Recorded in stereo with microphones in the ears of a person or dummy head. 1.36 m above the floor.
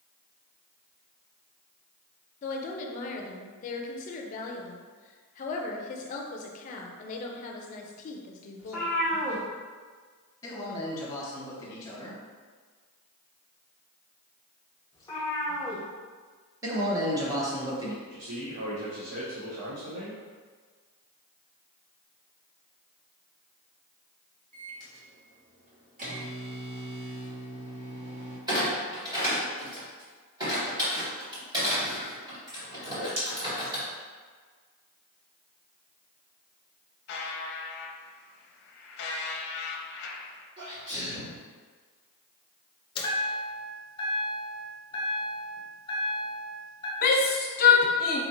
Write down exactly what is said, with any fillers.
Though I don't admire them, they are considered valuable. However, his elk was a cow, and they don't have as nice teeth as do bulls. Piccolone and Javasan looked at each other. Piccolone and Javasan looked at each other. You see how he touched his head several times today?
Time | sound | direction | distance
2.4 | a woman speaking | 35° left (ahead or behind) | 0.6 m
8.6 | a cat meowing | 10° right (ahead or behind) | 0.9 m
10.4 | a man speaking | 15° left (ahead or behind) | 1.4 m
14.9 | a cat meowing | 15° left (ahead or behind) | 1.0 m
16.6 | a man speaking | 25° right (ahead or behind) | 1.0 m
18.0 | a man speaking | 70° right (ahead or behind) | 0.9 m
24.5 | a microwave | 40° right (ahead or behind) | 0.9 m
28.5 | a clunk | 25° right (ahead or behind) | 1.6 m
32.9 | a whoosh | 60° right (ahead or behind) | 1.4 m
37.1 | a buzzer | 50° left (ahead or behind) | 0.7 m
40.6 | a sneeze | 35° right (ahead or behind) | 1.7 m
43.0 | a chime | 20° left (ahead or behind) | 0.7 m
47.0 | a shout | 50° left (ahead or behind) | 0.7 m